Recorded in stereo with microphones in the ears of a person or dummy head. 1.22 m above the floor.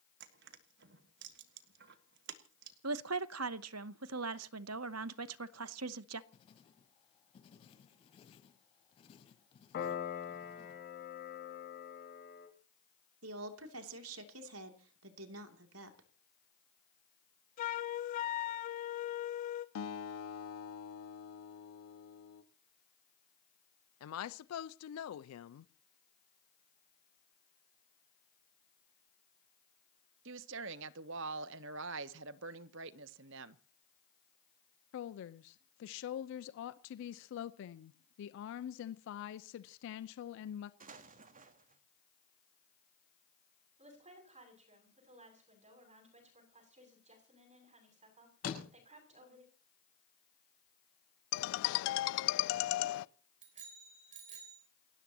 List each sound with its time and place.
0.2 s crushing: 60° right (ahead or behind), 1.6 m
2.8 s a woman speaking: 85° right, 0.9 m
6.3 s writing: 30° left (ahead or behind), 2.5 m
9.7 s a piano: 55° left (ahead or behind), 4.5 m
13.2 s a woman speaking: 80° right, 3 m
17.6 s a flute: 50° left (ahead or behind), 1.2 m
19.8 s a guitar: 80° left, 1.7 m
24.0 s a woman speaking: 75° left (ahead or behind), 0.8 m
30.2 s a woman speaking: 70° right (ahead or behind), 1.0 m
34.9 s a woman speaking: 70° left (ahead or behind), 0.8 m
40.8 s an explosion: 40° right (ahead or behind), 1.3 m
43.8 s a woman speaking: 35° right (ahead or behind), 7.5 m
48.4 s a door slam: 55° left (ahead or behind), 7 m
51.3 s a ringtone: 75° left (ahead or behind), 0.6 m
53.4 s a bicycle bell: 35° right (ahead or behind), 3.5 m